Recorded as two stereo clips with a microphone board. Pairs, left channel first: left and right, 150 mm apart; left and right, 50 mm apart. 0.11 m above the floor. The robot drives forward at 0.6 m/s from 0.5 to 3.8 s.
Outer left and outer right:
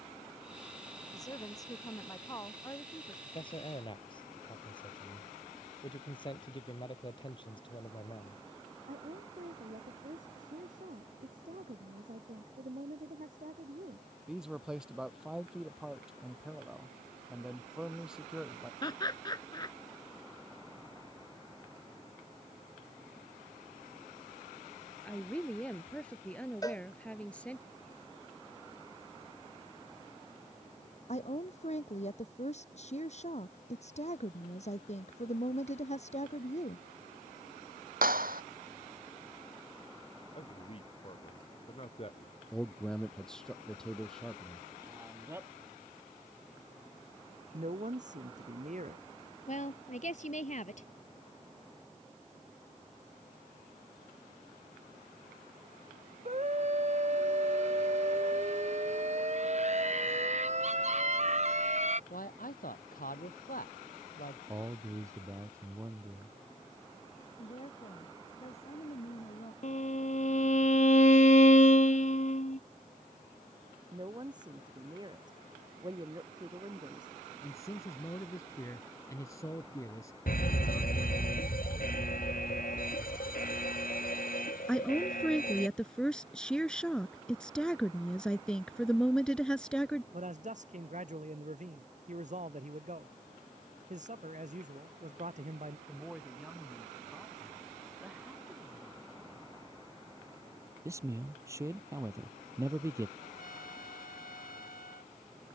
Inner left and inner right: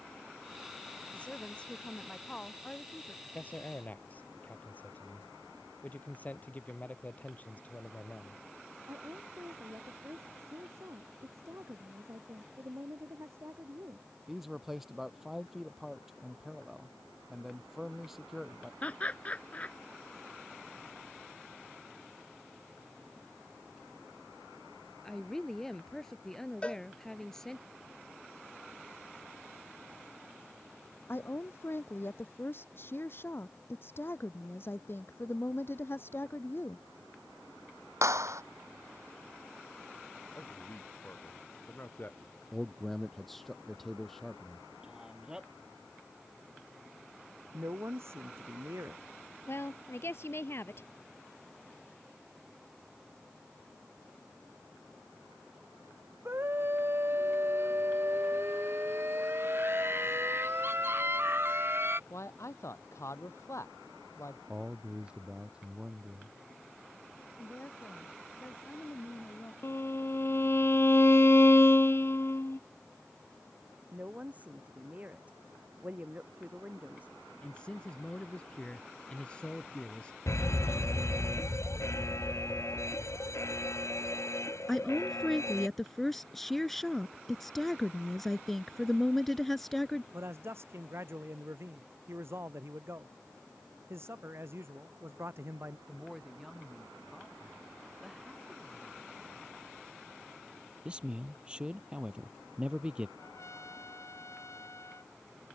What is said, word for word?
The servants who come at my call are the keepers. Professor Aronnax, Catherine said to me, would you consent to give your medical attentions to one of my men? I answered like a first suicide. It staggered me as I think for the moment it has staggered you. These were placed about five feet apart and parallel, and then firmly secured by... I really am perfectly unaware of having sent... I own frankly at the first sheer shock, it staggered me as I think for the moment it has staggered you. I was weak further, but not that. Old Grammont had struck the table sharply. And up. No one seemed to be near it. Well, I guess you may have it. Why, I thought Todd was flat. Like all gazed about in wonder. Therefore, the sun and the moon alone. No one seemed to be near it. William looked through the windows. And since his motive was pure and his soul fearless, I own frankly at the first sheer shock, it staggered me as I think for the moment it has staggered. But as dusk came gradually in the ravine, he resolved that he would go. His supper, as usual, was brought to him by... The more the young maiden thought about it, the happier he became. This meal should, however, never be given.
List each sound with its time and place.
1.1 s a woman speaking: 25° left (ahead or behind); by 3.2 s 20° left (ahead or behind)
3.3 s a man speaking: 35° left (ahead or behind)
8.9 s a woman speaking: 60° right (ahead or behind)
14.3 s a man speaking: 5° right (ahead or behind)
18.8 s laughter: 30° left (ahead or behind)
25.0 s a woman speaking: 10° left (ahead or behind)
26.6 s a cowbell: 25° left (ahead or behind)
31.1 s a woman speaking: 50° left (ahead or behind)
38.0 s a clap: 75° right (ahead or behind)
40.3 s a man speaking: 40° left (ahead or behind)
42.5 s a man speaking: 5° left (ahead or behind)
44.8 s a man speaking: 15° right (ahead or behind)
47.5 s a woman speaking: 55° right (ahead or behind)
49.5 s a woman speaking: 55° left (ahead or behind)
56.2 s a scream: 50° right (ahead or behind)
62.1 s a man speaking: 70° left (ahead or behind)
64.5 s a man speaking: 20° right (ahead or behind)
67.4 s a woman speaking: 45° left (ahead or behind)
69.6 s a violin: 55° left (ahead or behind)
73.9 s a woman speaking: 30° right (ahead or behind)
77.4 s a man speaking: 20° left (ahead or behind)
80.3 s a fire alarm: 70° left (ahead or behind)
84.7 s a woman speaking: 5° left (ahead or behind)
90.1 s a man speaking: 55° right (ahead or behind)
95.9 s a woman speaking: 5° right (ahead or behind)
100.8 s a man speaking: 20° right (ahead or behind)
103.2 s a trumpet: 70° left (ahead or behind)